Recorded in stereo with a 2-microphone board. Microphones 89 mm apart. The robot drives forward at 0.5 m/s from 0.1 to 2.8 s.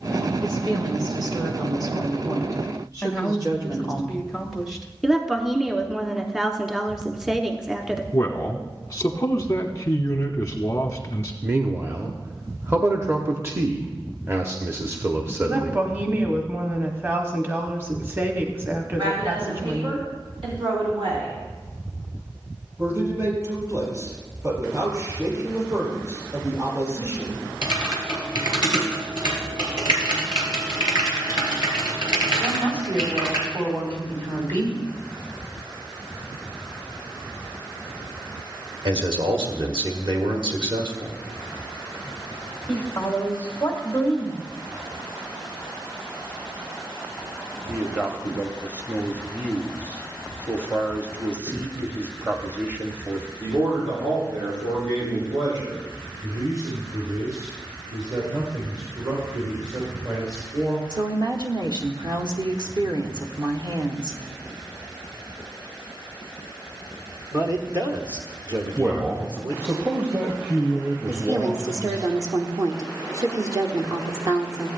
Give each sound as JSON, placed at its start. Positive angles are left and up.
{"t": 0.4, "sound": "a woman speaking", "side_deg": -55, "distance_m": 2.0}
{"t": 3.0, "sound": "a woman speaking", "side_deg": 0, "distance_m": 1.1}
{"t": 5.0, "sound": "a woman speaking", "side_deg": -5, "distance_m": 0.9}
{"t": 8.1, "sound": "a man speaking", "side_deg": 35, "distance_m": 1.3}
{"t": 11.4, "sound": "a man speaking", "side_deg": -30, "distance_m": 0.8}
{"t": 15.4, "sound": "a woman speaking", "side_deg": -25, "distance_m": 1.0}
{"t": 19.0, "sound": "a woman speaking", "side_deg": -80, "distance_m": 3.0}
{"t": 22.8, "sound": "a man speaking", "side_deg": -35, "distance_m": 5.0}
{"t": 27.6, "sound": "typing on a keyboard", "side_deg": -55, "distance_m": 3.5}
{"t": 32.4, "sound": "a woman speaking", "side_deg": -75, "distance_m": 3.5}
{"t": 38.9, "sound": "a man speaking", "side_deg": -65, "distance_m": 1.6}
{"t": 42.7, "sound": "a woman speaking", "side_deg": 20, "distance_m": 2.5}
{"t": 47.7, "sound": "a man speaking", "side_deg": -20, "distance_m": 0.9}
{"t": 53.4, "sound": "a man speaking", "side_deg": -60, "distance_m": 5.0}
{"t": 56.2, "sound": "a man speaking", "side_deg": -50, "distance_m": 2.5}
{"t": 60.9, "sound": "a woman speaking", "side_deg": -55, "distance_m": 1.1}
{"t": 67.3, "sound": "a man speaking", "side_deg": -55, "distance_m": 1.3}
{"t": 68.8, "sound": "a man speaking", "side_deg": -30, "distance_m": 2.0}
{"t": 71.1, "sound": "a woman speaking", "side_deg": -40, "distance_m": 1.2}